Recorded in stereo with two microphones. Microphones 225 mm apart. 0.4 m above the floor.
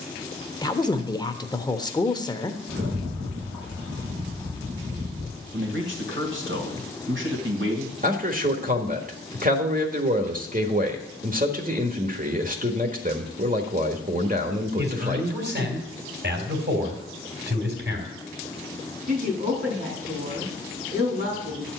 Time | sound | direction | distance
0.6 | a woman speaking | 20° left (ahead or behind) | 0.9 m
2.7 | a rattle | 50° right (ahead or behind) | 5 m
5.5 | a man speaking | 60° right (ahead or behind) | 2.5 m
8.0 | a man speaking | 40° right (ahead or behind) | 1.4 m
14.8 | a man speaking | 50° right (ahead or behind) | 2.5 m
19.1 | a woman speaking | 35° right (ahead or behind) | 4.5 m